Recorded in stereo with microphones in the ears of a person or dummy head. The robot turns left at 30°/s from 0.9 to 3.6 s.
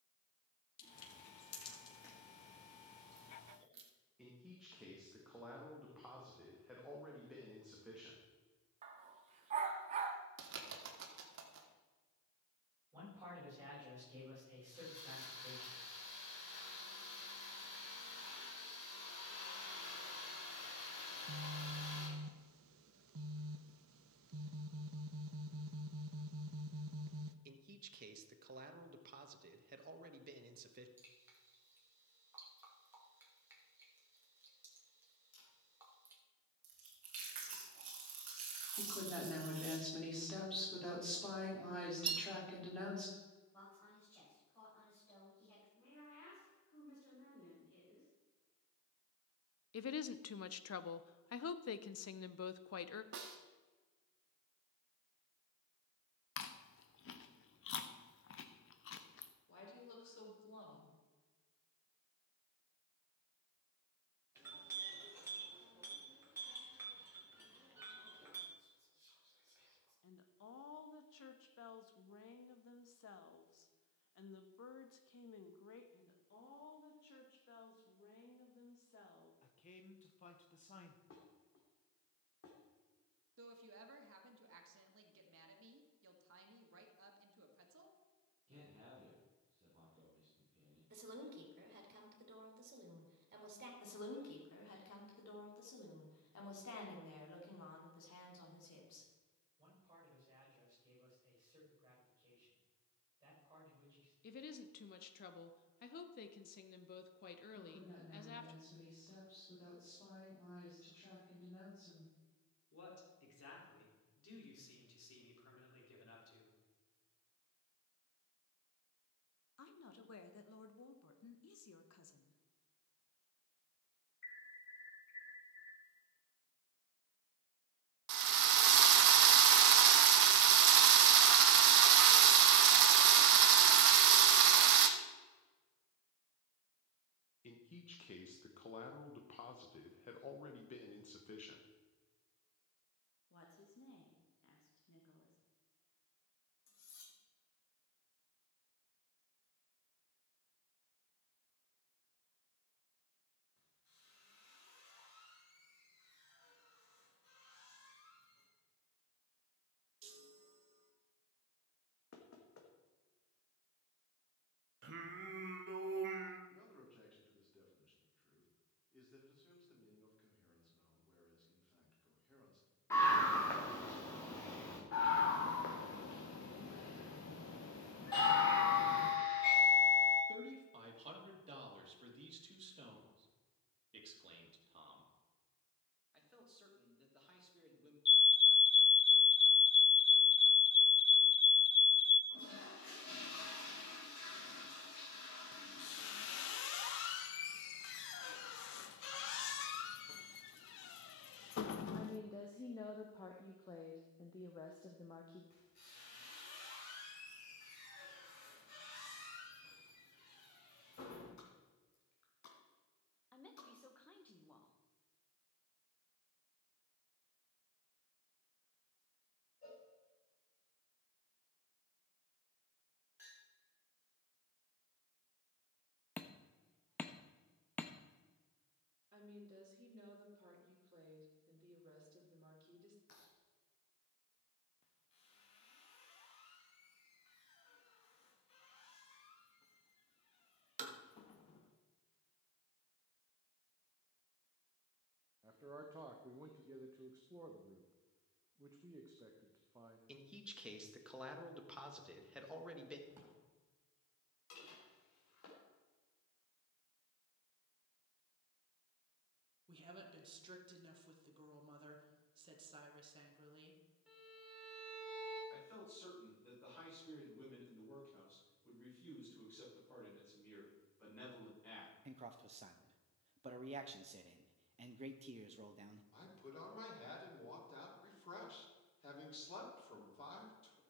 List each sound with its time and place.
0.8 s crushing: 50° left (ahead or behind), 2.5 m; by 3.9 s 35° right (ahead or behind), 2.5 m
4.2 s a man speaking: centre (ahead or behind), 1.7 m
8.8 s a dog barking: 40° right (ahead or behind), 0.9 m
10.4 s a bird: 65° right (ahead or behind), 1.4 m
12.9 s a man speaking: 10° right (ahead or behind), 6 m
14.7 s sawing: 70° left (ahead or behind), 4.5 m
21.1 s a phone buzzing: 75° right (ahead or behind), 0.7 m
27.4 s a man speaking: 50° right (ahead or behind), 1.2 m
31.0 s dripping: 15° right (ahead or behind), 2.5 m
35.3 s a camera shutter: 70° left (ahead or behind), 4 m
36.6 s chewing: 35° right (ahead or behind), 1.8 m
38.8 s a woman speaking: 5° left (ahead or behind), 3.5 m
42.1 s a bell: 30° right (ahead or behind), 1.0 m
43.5 s a woman speaking: 15° left (ahead or behind), 5.5 m
45.8 s a woman speaking: 70° left (ahead or behind), 4.5 m
49.7 s a woman speaking: 70° left (ahead or behind), 0.6 m
53.1 s a snare drum: 50° right (ahead or behind), 0.9 m
56.4 s chewing: 55° left (ahead or behind), 0.8 m
59.5 s a woman speaking: 65° left (ahead or behind), 3.5 m
64.3 s a clink: 15° right (ahead or behind), 2 m
68.6 s whispering: 5° right (ahead or behind), 3.5 m
70.0 s a woman speaking: 75° left (ahead or behind), 1.2 m
75.9 s a woman speaking: 50° left (ahead or behind), 2 m
79.4 s a man speaking: 35° left (ahead or behind), 0.9 m
81.1 s dishes clattering: 70° left (ahead or behind), 2.5 m
83.4 s a woman speaking: 75° right (ahead or behind), 1.7 m
88.5 s a man speaking: 30° right (ahead or behind), 4 m
90.9 s a woman speaking: 45° right (ahead or behind), 2.5 m
93.8 s a woman speaking: 85° left, 3 m
99.6 s a man speaking: 15° right (ahead or behind), 5.5 m
104.2 s a woman speaking: 50° left (ahead or behind), 0.8 m
107.5 s a woman speaking: 20° left (ahead or behind), 3 m
112.7 s a man speaking: 75° left (ahead or behind), 3.5 m
119.6 s a woman speaking: 80° left, 1.2 m
124.2 s an alarm: 50° left (ahead or behind), 4.5 m
128.1 s a drill: 55° right (ahead or behind), 0.6 m
137.4 s a man speaking: 40° left (ahead or behind), 1.0 m
143.3 s a woman speaking: 70° left (ahead or behind), 1.8 m
146.7 s cutlery clinking: 75° left (ahead or behind), 2 m
153.6 s a squeak: 75° left (ahead or behind), 4 m
160.0 s a chime: 35° right (ahead or behind), 1.8 m
162.1 s knocking: 75° left (ahead or behind), 1.9 m
164.8 s singing: 50° right (ahead or behind), 0.9 m
166.5 s a man speaking: 5° left (ahead or behind), 3.5 m
172.9 s a scream: 15° left (ahead or behind), 3 m
174.9 s a scream: 65° left (ahead or behind), 1.5 m
178.1 s a doorbell: 25° left (ahead or behind), 5.5 m
180.3 s a man speaking: 35° right (ahead or behind), 2 m
186.1 s a man speaking: 5° right (ahead or behind), 3 m
188.1 s a fire alarm: 20° left (ahead or behind), 0.9 m
192.3 s a toilet flushing: 65° left (ahead or behind), 4.5 m
195.5 s a squeak: 70° left (ahead or behind), 0.9 m
201.9 s a woman speaking: 25° left (ahead or behind), 0.8 m
205.5 s a squeak: 55° left (ahead or behind), 4 m
211.4 s a pop: 70° left (ahead or behind), 3 m
213.3 s a woman speaking: 10° left (ahead or behind), 1.4 m
219.6 s a cowbell: 40° left (ahead or behind), 3.5 m
223.2 s a clink: 10° right (ahead or behind), 4.5 m
226.2 s hammering: 5° left (ahead or behind), 0.8 m
229.1 s a woman speaking: 25° right (ahead or behind), 3 m
233.1 s writing: 55° left (ahead or behind), 3.5 m
234.8 s a squeak: 30° left (ahead or behind), 0.8 m
240.8 s tapping: 40° right (ahead or behind), 1.4 m
245.4 s a man speaking: 15° right (ahead or behind), 0.8 m
250.1 s a man speaking: 5° right (ahead or behind), 1.7 m
253.1 s a drawer: 15° right (ahead or behind), 4 m
254.5 s dishes clattering: 75° left (ahead or behind), 3 m
259.7 s a woman speaking: 30° right (ahead or behind), 1.5 m
264.1 s a violin: centre (ahead or behind), 2.5 m
265.5 s a man speaking: 15° left (ahead or behind), 6 m
272.1 s a man speaking: 30° right (ahead or behind), 0.7 m
276.1 s a man speaking: 30° left (ahead or behind), 3 m